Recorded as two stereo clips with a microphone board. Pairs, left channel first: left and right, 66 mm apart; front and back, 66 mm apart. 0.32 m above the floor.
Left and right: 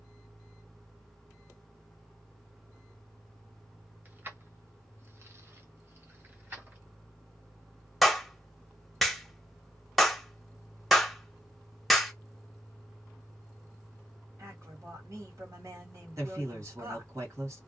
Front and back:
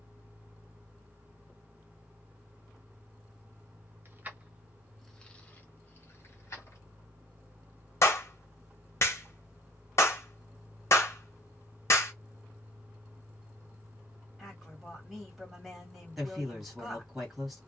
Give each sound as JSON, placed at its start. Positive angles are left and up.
{"t": 4.0, "sound": "keys jangling", "azimuth_deg": -140, "distance_m": 0.9}
{"t": 8.0, "sound": "a clap", "azimuth_deg": -5, "distance_m": 0.9}
{"t": 14.4, "sound": "a woman speaking", "azimuth_deg": -95, "distance_m": 2.0}
{"t": 16.2, "sound": "a man speaking", "azimuth_deg": -90, "distance_m": 2.0}